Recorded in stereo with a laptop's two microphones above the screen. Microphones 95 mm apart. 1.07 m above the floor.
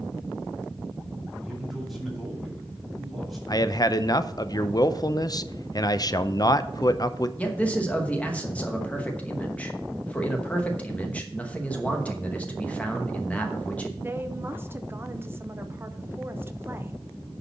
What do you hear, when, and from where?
1.4 s a man speaking: centre (ahead or behind), 2.5 m
3.5 s a man speaking: 40° left (ahead or behind), 0.5 m
7.4 s a man speaking: 15° left (ahead or behind), 1.0 m
14.0 s a woman speaking: 25° right (ahead or behind), 0.7 m